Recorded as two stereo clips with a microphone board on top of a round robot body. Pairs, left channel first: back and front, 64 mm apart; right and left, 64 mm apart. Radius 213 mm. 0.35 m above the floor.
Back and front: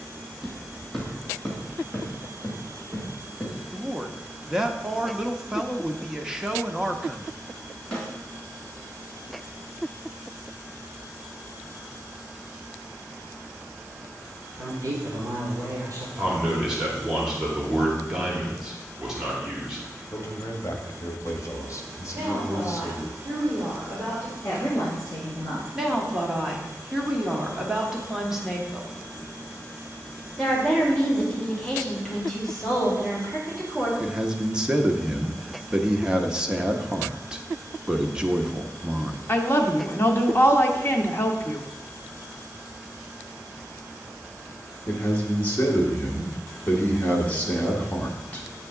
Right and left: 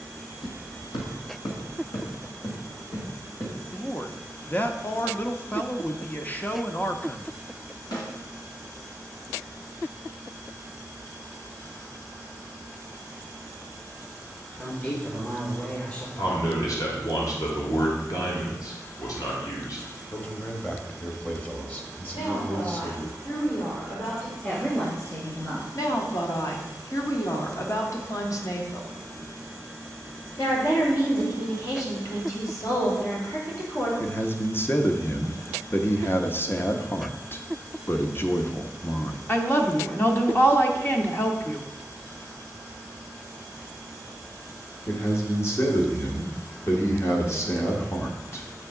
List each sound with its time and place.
0.4 s footsteps: 90° right, 1.2 m; by 3.5 s 80° right, 2.5 m
3.7 s a man speaking: 70° right, 0.8 m
7.9 s a snare drum: 105° right, 2.5 m
14.6 s a man speaking: 20° right, 1.8 m
16.2 s a man speaking: 75° right, 1.9 m
20.1 s a man speaking: 150° right, 1.3 m
22.1 s a woman speaking: 60° right, 2 m
24.4 s a woman speaking: 155° right, 1.7 m
25.8 s a woman speaking: 80° right, 1.4 m
30.4 s a woman speaking: 100° right, 2.5 m
34.0 s a man speaking: 70° right, 0.9 m
39.3 s a woman speaking: 135° right, 1.1 m
44.9 s a man speaking: 120° right, 1.7 m